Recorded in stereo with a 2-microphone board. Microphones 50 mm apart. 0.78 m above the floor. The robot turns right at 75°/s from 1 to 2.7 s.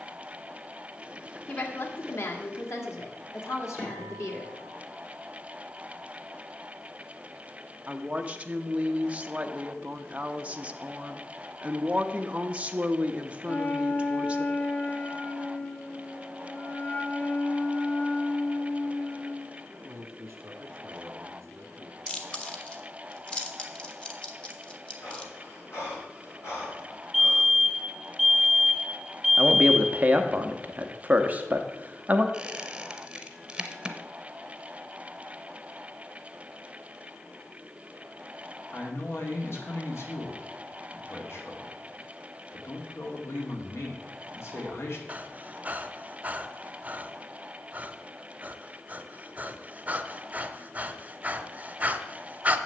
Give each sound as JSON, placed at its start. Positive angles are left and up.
{"t": 1.5, "sound": "a woman speaking", "azimuth_deg": 20, "distance_m": 2.0}
{"t": 3.8, "sound": "a guitar", "side_deg": 25, "distance_m": 3.0}
{"t": 7.9, "sound": "a woman speaking", "side_deg": -25, "distance_m": 0.7}
{"t": 13.4, "sound": "a flute", "side_deg": 30, "distance_m": 0.7}
{"t": 19.7, "sound": "a man speaking", "side_deg": -55, "distance_m": 1.9}
{"t": 22.1, "sound": "chewing", "side_deg": 20, "distance_m": 1.1}
{"t": 25.0, "sound": "breathing", "side_deg": 55, "distance_m": 4.5}
{"t": 27.1, "sound": "a fire alarm", "side_deg": 5, "distance_m": 3.0}
{"t": 29.4, "sound": "a man speaking", "side_deg": -35, "distance_m": 0.8}
{"t": 32.3, "sound": "a squeak", "side_deg": -15, "distance_m": 0.8}
{"t": 38.7, "sound": "a man speaking", "side_deg": 60, "distance_m": 2.0}
{"t": 45.1, "sound": "breathing", "side_deg": -30, "distance_m": 0.6}